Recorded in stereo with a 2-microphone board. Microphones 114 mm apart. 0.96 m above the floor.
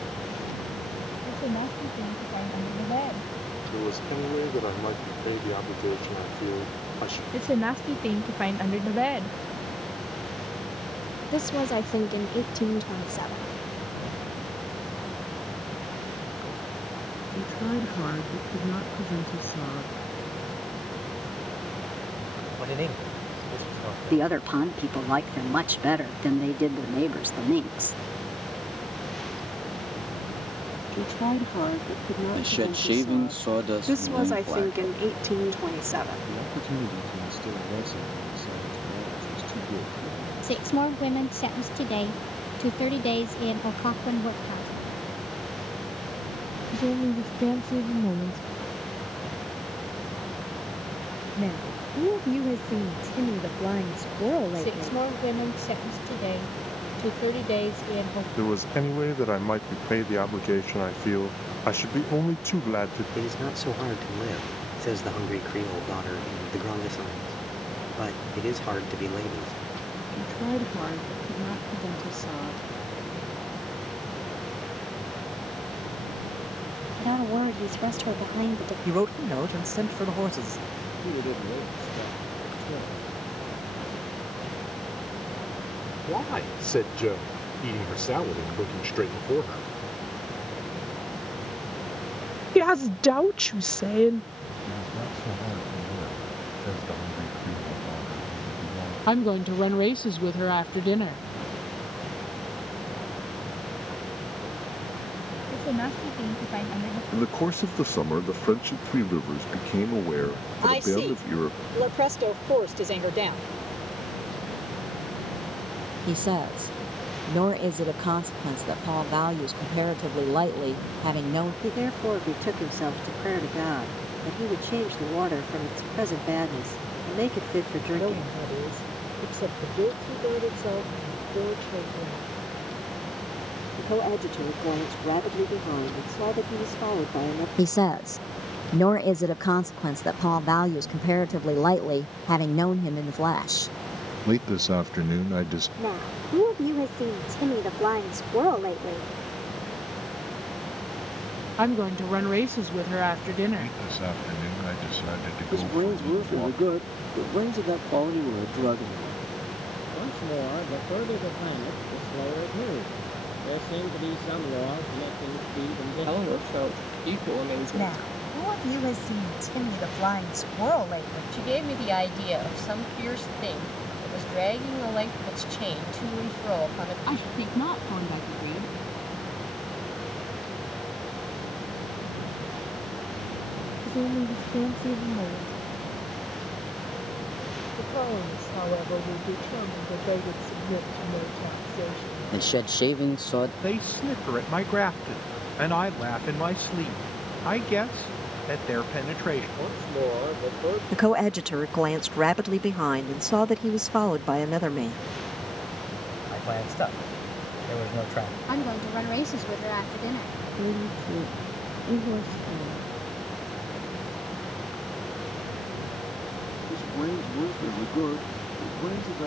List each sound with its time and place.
1.3 s a woman speaking: 80° left
3.7 s a man speaking: 60° left (ahead or behind)
7.3 s a woman speaking: 10° right (ahead or behind)
11.3 s a woman speaking: 35° left (ahead or behind)
17.3 s a woman speaking: 20° left (ahead or behind)
22.6 s a man speaking: 20° right (ahead or behind)
24.1 s a woman speaking: 15° right (ahead or behind)
30.9 s a woman speaking: 60° left (ahead or behind)
32.3 s a man speaking: 45° right (ahead or behind)
33.9 s a woman speaking: 20° right (ahead or behind)
36.3 s a man speaking: 55° right (ahead or behind)
40.4 s a woman speaking: 55° left (ahead or behind)
46.7 s a woman speaking: 5° left (ahead or behind)
51.4 s a woman speaking: centre (ahead or behind)
54.5 s a woman speaking: 70° left (ahead or behind)
58.4 s a man speaking: 20° left (ahead or behind)
63.1 s a man speaking: centre (ahead or behind)
70.1 s a woman speaking: 5° left (ahead or behind)
77.0 s a woman speaking: 75° right (ahead or behind)
78.8 s a man speaking: 25° right (ahead or behind)
81.0 s a man speaking: 60° left (ahead or behind)
86.1 s a man speaking: 10° left (ahead or behind)
92.5 s a woman speaking: 5° left (ahead or behind)
94.7 s a man speaking: centre (ahead or behind)
99.1 s a woman speaking: 45° left (ahead or behind)
105.5 s a woman speaking: 10° left (ahead or behind)
107.1 s a man speaking: 20° left (ahead or behind)
110.6 s a woman speaking: 75° right (ahead or behind)
116.1 s a woman speaking: 45° right (ahead or behind)
121.6 s a woman speaking: 20° right (ahead or behind)
128.0 s a woman speaking: 50° right (ahead or behind)
133.8 s a woman speaking: 70° left (ahead or behind)
137.6 s a woman speaking: 30° left (ahead or behind)
144.3 s a man speaking: 30° right (ahead or behind)
145.8 s a woman speaking: 35° right (ahead or behind)
151.6 s a woman speaking: 20° right (ahead or behind)
153.6 s a man speaking: 10° left (ahead or behind)
155.5 s a man speaking: 65° right (ahead or behind)
159.9 s a man speaking: 55° left (ahead or behind)
166.1 s a woman speaking: 65° right (ahead or behind)
167.7 s a woman speaking: 30° left (ahead or behind)
171.3 s a woman speaking: 5° left (ahead or behind)
177.1 s a woman speaking: 50° left (ahead or behind)
183.8 s a woman speaking: 20° left (ahead or behind)
187.8 s a woman speaking: 65° left (ahead or behind)
192.3 s a man speaking: 40° left (ahead or behind)
193.6 s a man speaking: 15° left (ahead or behind)
199.6 s a man speaking: 60° right (ahead or behind)
200.9 s a woman speaking: 5° right (ahead or behind)
206.3 s a man speaking: 25° left (ahead or behind)
208.5 s a woman speaking: 30° left (ahead or behind)
210.6 s a woman speaking: 55° right (ahead or behind)
216.7 s a man speaking: 35° left (ahead or behind)